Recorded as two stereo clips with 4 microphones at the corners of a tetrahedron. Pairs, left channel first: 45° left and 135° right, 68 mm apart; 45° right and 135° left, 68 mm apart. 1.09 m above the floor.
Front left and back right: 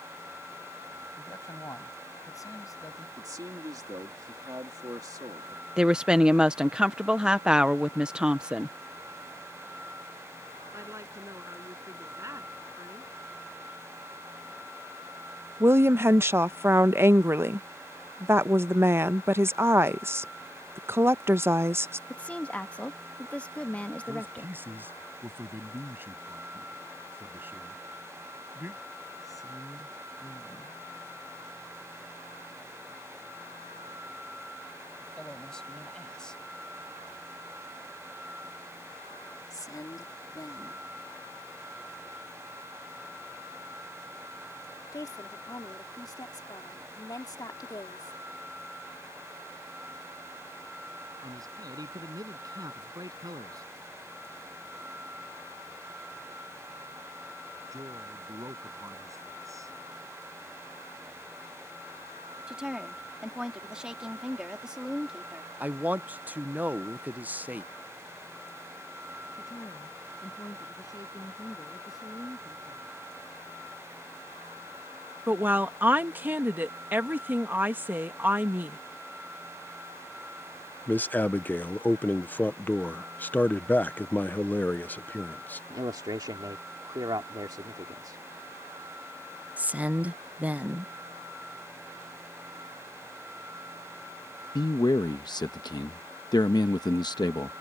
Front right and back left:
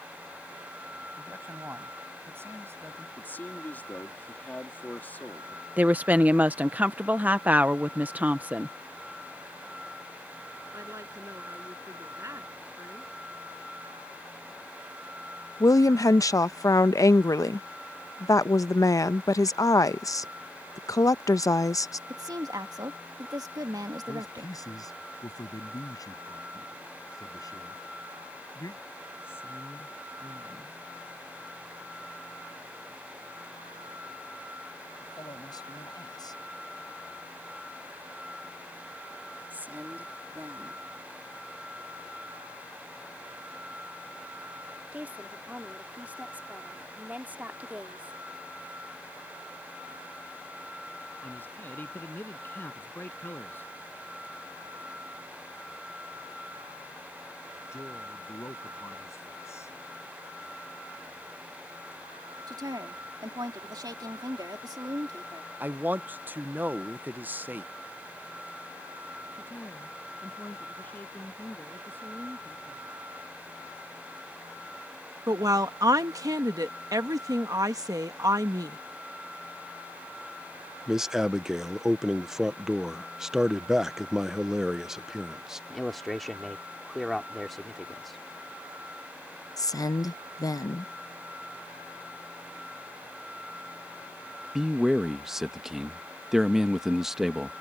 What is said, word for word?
Objection one. It seems that he, it seemed as though he had for a soul. They were spending a most uncomfortable half hour with Miss Thompson. I'd like to know how you figured that, Frank. William Henshaw frowned angrily. That was the man, but his eyes, the collector's eyes. It seems, Axel, that this good man is the Those rector. Pieces were for the news department, said the sheriff. You see? The fellow must be an ass. Send them. Hasten to call me at a few steps further, and then stop to gaze. On his head, he put a knitted cap of bright colors. Joy broke upon his face. She turned and pointed with a shaking finger at the saloon keeper. I want to know if it is safe. She turned and pointed with a shaking finger at the saloon keeper. But while I'm candidate, everything I say, I mean. Miss Abigail, opening the front door, started back at my hilarious appearance. An illustration may clear up their significance. Send then. Be wary, said the king. There are men within the stable.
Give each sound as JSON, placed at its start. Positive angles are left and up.
{"t": 1.2, "sound": "a man speaking", "azimuth_deg": 80}
{"t": 3.2, "sound": "a man speaking", "azimuth_deg": -110}
{"t": 5.8, "sound": "a woman speaking", "azimuth_deg": 160}
{"t": 10.7, "sound": "a woman speaking", "azimuth_deg": 180}
{"t": 15.6, "sound": "a woman speaking", "azimuth_deg": -80}
{"t": 22.1, "sound": "a woman speaking", "azimuth_deg": 115}
{"t": 24.1, "sound": "a man speaking", "azimuth_deg": -75}
{"t": 29.2, "sound": "a woman speaking", "azimuth_deg": 10}
{"t": 35.0, "sound": "a man speaking", "azimuth_deg": -35}
{"t": 39.5, "sound": "a woman speaking", "azimuth_deg": 70}
{"t": 44.9, "sound": "a woman speaking", "azimuth_deg": 70}
{"t": 51.2, "sound": "a man speaking", "azimuth_deg": -105}
{"t": 57.7, "sound": "a man speaking", "azimuth_deg": -95}
{"t": 62.5, "sound": "a woman speaking", "azimuth_deg": 145}
{"t": 65.6, "sound": "a man speaking", "azimuth_deg": 175}
{"t": 69.3, "sound": "a woman speaking", "azimuth_deg": 20}
{"t": 75.3, "sound": "a woman speaking", "azimuth_deg": 165}
{"t": 80.9, "sound": "a man speaking", "azimuth_deg": 60}
{"t": 85.7, "sound": "a man speaking", "azimuth_deg": -135}
{"t": 89.6, "sound": "a woman speaking", "azimuth_deg": -65}
{"t": 94.5, "sound": "a man speaking", "azimuth_deg": 50}